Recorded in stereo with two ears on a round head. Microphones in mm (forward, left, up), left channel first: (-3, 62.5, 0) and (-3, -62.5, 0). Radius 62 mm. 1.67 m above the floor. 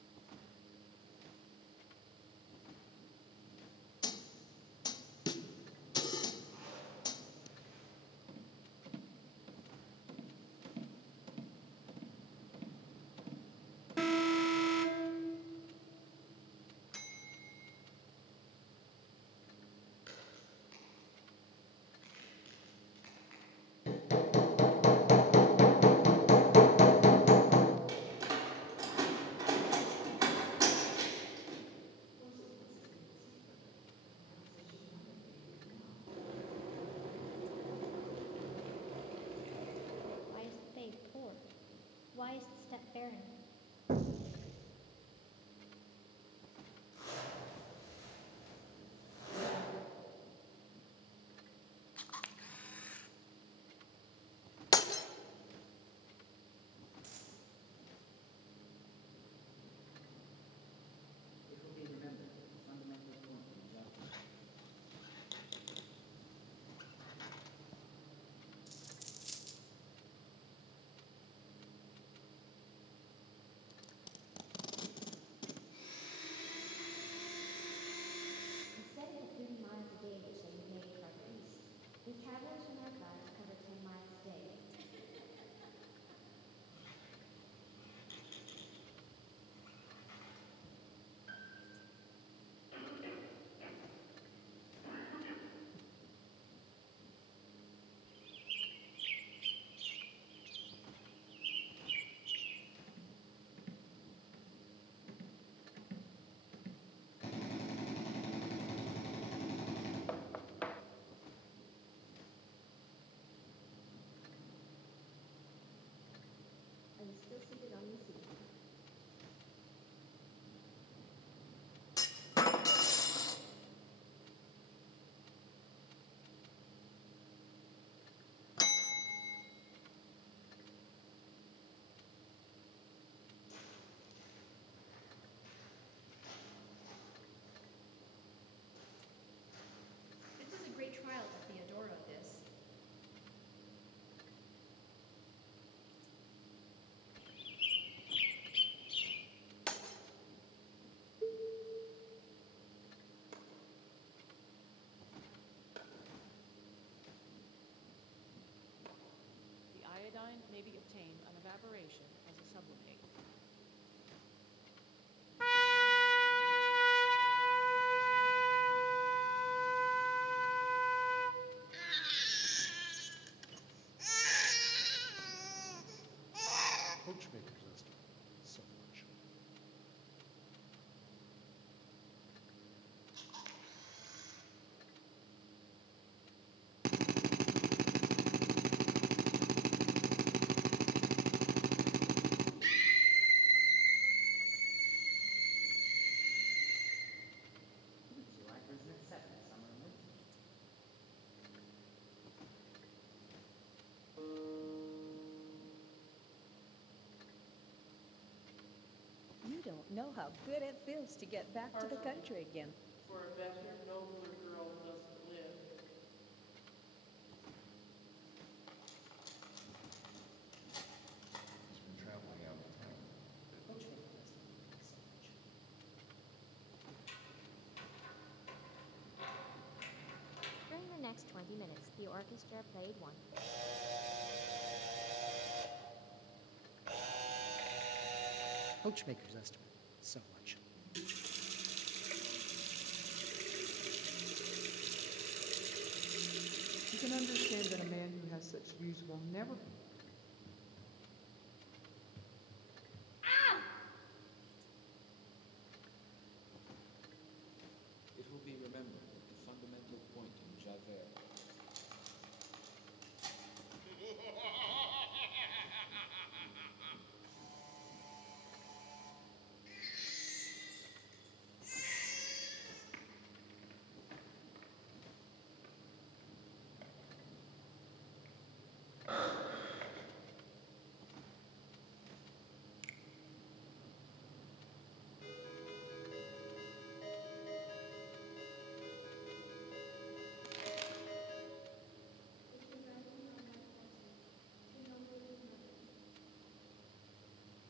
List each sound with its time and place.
4.0 s a snare drum: 30° left (ahead or behind), 0.5 m
6.5 s a zipper: 10° right (ahead or behind), 9.5 m
8.3 s a rattle: 40° right (ahead or behind), 1.2 m
14.0 s an alarm: centre (ahead or behind), 2 m
16.9 s a bell: 5° left (ahead or behind), 2 m
20.1 s a crack: 10° left (ahead or behind), 9 m
23.9 s hammering: 55° left (ahead or behind), 0.8 m
27.9 s a door slam: 25° right (ahead or behind), 3.5 m
31.9 s a woman speaking: 40° left (ahead or behind), 6 m
36.1 s boiling: 40° right (ahead or behind), 3.5 m
40.3 s a woman speaking: 40° left (ahead or behind), 1.3 m
43.9 s an explosion: 55° right (ahead or behind), 0.7 m
46.9 s a zipper: 25° left (ahead or behind), 9 m
52.0 s a camera shutter: 10° left (ahead or behind), 0.6 m
54.7 s breaking glass: 30° left (ahead or behind), 0.9 m
57.0 s a dropped coin: 70° right (ahead or behind), 4.5 m
61.5 s a man speaking: 85° left, 2.5 m
64.0 s a squeak: 30° left (ahead or behind), 1.0 m
68.7 s a dropped coin: centre (ahead or behind), 1.9 m
73.7 s tape being pulled: 35° left (ahead or behind), 0.9 m
75.7 s a blender: 35° left (ahead or behind), 4.5 m
78.7 s a woman speaking: 25° right (ahead or behind), 2.5 m
84.7 s a giggle: 50° right (ahead or behind), 4 m
86.7 s a squeak: 25° left (ahead or behind), 6.5 m
91.3 s a piano: 70° right (ahead or behind), 6 m
92.7 s a cough: 45° left (ahead or behind), 9 m
95.7 s a whoosh: 35° left (ahead or behind), 0.9 m
98.0 s a bird: 50° right (ahead or behind), 0.9 m
102.9 s a rattle: 75° right (ahead or behind), 1.7 m
107.2 s a drill: 50° left (ahead or behind), 6 m
110.1 s knocking: 10° left (ahead or behind), 0.8 m
117.0 s a woman speaking: 10° left (ahead or behind), 1.9 m
122.0 s a clunk: 30° left (ahead or behind), 1.1 m
128.6 s a bell: 30° left (ahead or behind), 0.9 m
133.5 s footsteps: 55° left (ahead or behind), 3.5 m; by 141.4 s 75° left (ahead or behind), 7.5 m
140.4 s a woman speaking: 65° right (ahead or behind), 2.5 m
147.2 s a bird: 40° left (ahead or behind), 0.6 m
149.7 s breaking glass: 10° left (ahead or behind), 1.8 m
151.2 s a cowbell: 5° left (ahead or behind), 3 m
153.3 s chopping: 65° right (ahead or behind), 3.5 m
159.7 s a woman speaking: 40° right (ahead or behind), 1.0 m
165.4 s a trumpet: 5° left (ahead or behind), 1.2 m
171.7 s a baby crying: centre (ahead or behind), 1.0 m
177.1 s a man speaking: centre (ahead or behind), 1.0 m
183.1 s a camera shutter: 30° right (ahead or behind), 2.5 m
186.8 s a drill: 70° right (ahead or behind), 0.7 m
192.6 s a scream: 30° right (ahead or behind), 4.5 m
198.1 s a man speaking: 15° left (ahead or behind), 2.5 m
204.2 s a guitar: 35° right (ahead or behind), 3.5 m
209.4 s a woman speaking: centre (ahead or behind), 0.6 m
211.7 s a woman speaking: 50° left (ahead or behind), 4 m
218.7 s cutlery clinking: 35° left (ahead or behind), 3 m
221.7 s a man speaking: 40° right (ahead or behind), 3.5 m
223.7 s a man speaking: 55° left (ahead or behind), 3.5 m
227.1 s scissors: 55° left (ahead or behind), 3 m
230.7 s a woman speaking: 25° left (ahead or behind), 0.5 m
233.3 s a camera shutter: 55° right (ahead or behind), 2 m
238.8 s a man speaking: 70° right (ahead or behind), 0.5 m
240.8 s a running tap: 55° right (ahead or behind), 1.2 m
246.9 s a woman speaking: 25° left (ahead or behind), 1.1 m
249.7 s footsteps: 40° left (ahead or behind), 2 m; by 253.1 s 10° right (ahead or behind), 1.8 m
253.2 s a shout: 50° left (ahead or behind), 1.2 m
258.1 s a man speaking: 50° left (ahead or behind), 1.6 m
261.2 s cutlery clinking: 30° right (ahead or behind), 3 m
263.9 s laughter: 65° right (ahead or behind), 1.5 m
267.2 s a camera shutter: 65° right (ahead or behind), 6 m
269.7 s a baby crying: 70° left (ahead or behind), 5 m
272.9 s typing on a keyboard: 65° right (ahead or behind), 3 m
279.1 s breathing: 10° right (ahead or behind), 4 m
282.8 s a finger snap: 40° right (ahead or behind), 0.9 m
285.2 s a ringtone: 60° left (ahead or behind), 4.5 m
290.4 s a pop: 50° right (ahead or behind), 2.5 m
292.5 s a woman speaking: 80° left, 5 m